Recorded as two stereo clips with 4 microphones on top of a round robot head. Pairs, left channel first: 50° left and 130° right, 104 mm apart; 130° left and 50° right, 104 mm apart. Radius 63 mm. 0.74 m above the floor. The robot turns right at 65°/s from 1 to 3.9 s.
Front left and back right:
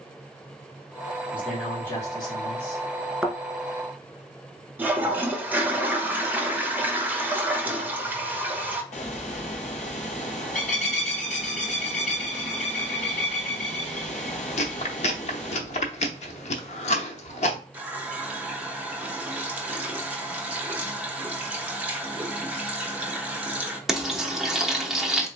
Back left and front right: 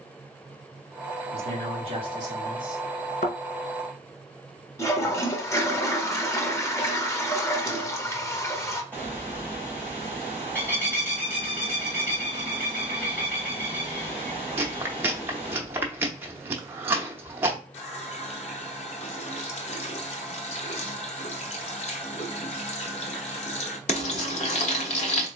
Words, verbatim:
Is there no injustice in this?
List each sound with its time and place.
1.3 s a man speaking: 60° right, 2.5 m; by 2.8 s 40° left, 2.5 m
3.2 s a thud: 135° left, 1.2 m; by 3.4 s 145° left, 1.2 m
4.8 s a toilet flushing: 165° left, 1.0 m
8.9 s a bird: 60° left, 2.5 m
14.6 s chewing: 20° left, 0.8 m
17.7 s a running tap: 150° left, 1.0 m
23.9 s frying: 140° left, 1.0 m